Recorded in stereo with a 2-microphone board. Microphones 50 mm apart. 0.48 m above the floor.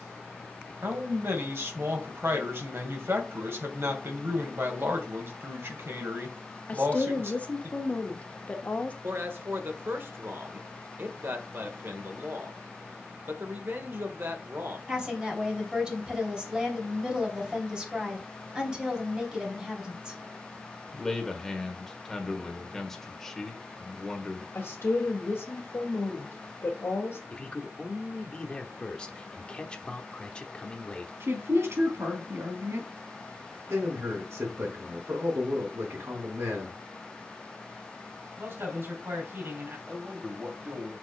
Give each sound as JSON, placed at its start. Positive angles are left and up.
{"t": 0.8, "sound": "a man speaking", "side_deg": -55, "distance_m": 2.0}
{"t": 6.7, "sound": "a woman speaking", "side_deg": 30, "distance_m": 1.0}
{"t": 9.0, "sound": "a man speaking", "side_deg": -50, "distance_m": 1.3}
{"t": 14.9, "sound": "a woman speaking", "side_deg": -20, "distance_m": 2.5}
{"t": 20.9, "sound": "a man speaking", "side_deg": 5, "distance_m": 1.8}
{"t": 24.6, "sound": "a woman speaking", "side_deg": 50, "distance_m": 1.9}
{"t": 27.3, "sound": "a man speaking", "side_deg": 20, "distance_m": 1.0}
{"t": 31.2, "sound": "a woman speaking", "side_deg": -60, "distance_m": 4.0}
{"t": 33.7, "sound": "a man speaking", "side_deg": -70, "distance_m": 3.5}
{"t": 38.4, "sound": "a man speaking", "side_deg": -60, "distance_m": 3.0}
{"t": 39.9, "sound": "a man speaking", "side_deg": -35, "distance_m": 2.0}